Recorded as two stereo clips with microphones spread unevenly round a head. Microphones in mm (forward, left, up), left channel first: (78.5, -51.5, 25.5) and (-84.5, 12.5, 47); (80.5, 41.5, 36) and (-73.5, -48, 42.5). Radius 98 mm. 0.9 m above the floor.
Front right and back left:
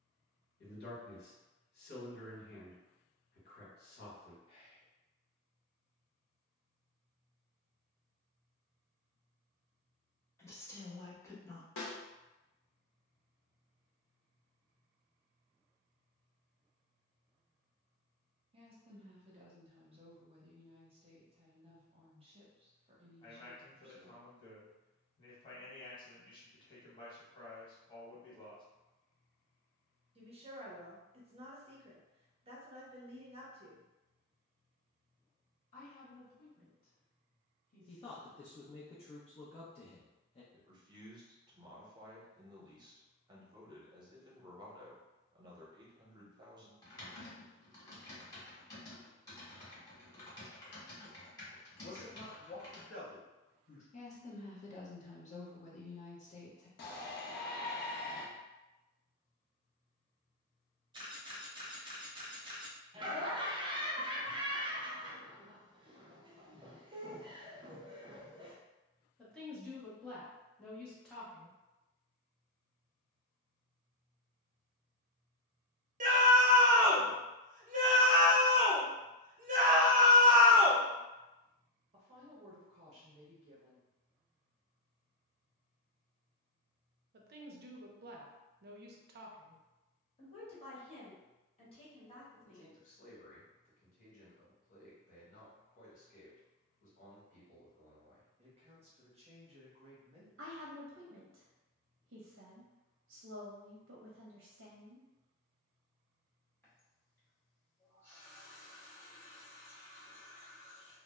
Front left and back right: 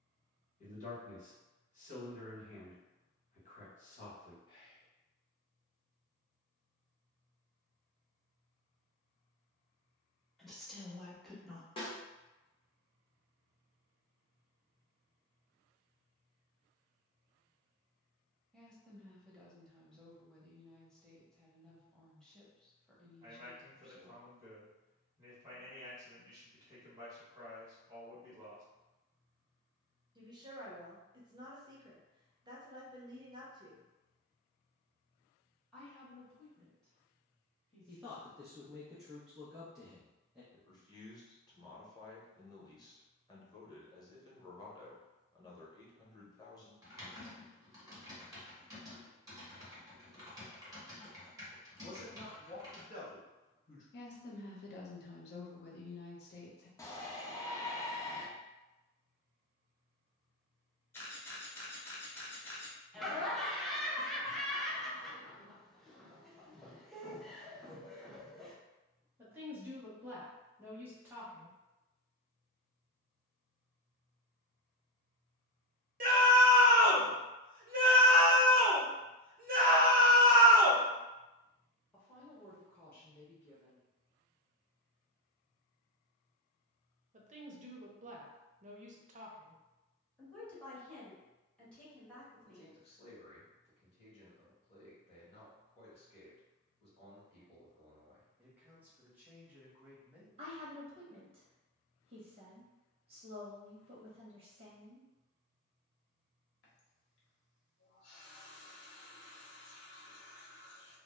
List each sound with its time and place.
0.6 s a man speaking: 10° right, 1.2 m
4.5 s whispering: 10° right, 0.8 m
10.4 s a woman speaking: 55° right, 0.8 m
11.8 s a snare drum: 35° right, 0.8 m
18.5 s a woman speaking: 110° left, 0.8 m
23.2 s a man speaking: 80° right, 1.2 m
30.1 s a woman speaking: 175° left, 0.7 m
35.7 s a woman speaking: 55° right, 1.1 m
37.9 s a man speaking: 65° right, 0.6 m
40.5 s a man speaking: 90° left, 0.8 m
46.8 s typing on a keyboard: 80° right, 1.4 m
51.8 s a man speaking: 5° left, 1.4 m
53.9 s a woman speaking: 20° left, 0.8 m
56.8 s a shout: 40° right, 0.7 m
60.9 s a camera shutter: 100° left, 0.7 m
62.9 s laughter: 115° left, 0.6 m
69.2 s a woman speaking: 80° right, 0.7 m
76.0 s a scream: 165° right, 0.8 m
81.9 s a woman speaking: 105° left, 0.6 m
87.1 s a woman speaking: 170° left, 0.5 m
90.2 s a woman speaking: 50° right, 1.2 m
92.5 s a man speaking: 15° right, 1.2 m
98.4 s a man speaking: 135° left, 0.9 m
100.4 s a woman speaking: 160° left, 0.6 m
106.6 s a running tap: 60° left, 0.7 m